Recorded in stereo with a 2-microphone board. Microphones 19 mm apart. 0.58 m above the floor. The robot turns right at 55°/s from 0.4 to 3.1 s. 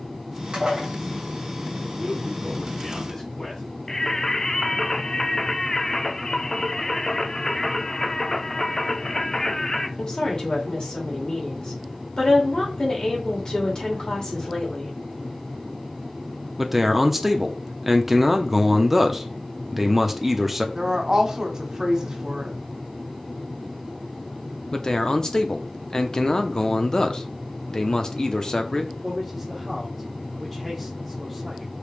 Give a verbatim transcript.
Looking forward to be on this quest. I'm sorry to have missed so many meetings, but I've not been able to attend classes lately. But they are unstable, and cannot go on thus. They must either set... There are all sorts of phrases for it. But they are unstable, and cannot go on thus. They must either separate... Or it is the heart, which hastens or slackens.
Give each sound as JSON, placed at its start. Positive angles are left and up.
{"t": 0.5, "sound": "dishes clattering", "side_deg": -55, "distance_m": 2.0}
{"t": 2.0, "sound": "a man speaking", "azimuth_deg": -30, "distance_m": 2.5}
{"t": 3.9, "sound": "singing", "side_deg": 25, "distance_m": 0.5}
{"t": 10.0, "sound": "a woman speaking", "side_deg": 50, "distance_m": 2.0}
{"t": 16.6, "sound": "a man speaking", "side_deg": -10, "distance_m": 0.8}
{"t": 20.8, "sound": "a woman speaking", "side_deg": -30, "distance_m": 1.4}
{"t": 24.7, "sound": "a man speaking", "side_deg": 35, "distance_m": 0.7}
{"t": 29.0, "sound": "a man speaking", "side_deg": 5, "distance_m": 0.9}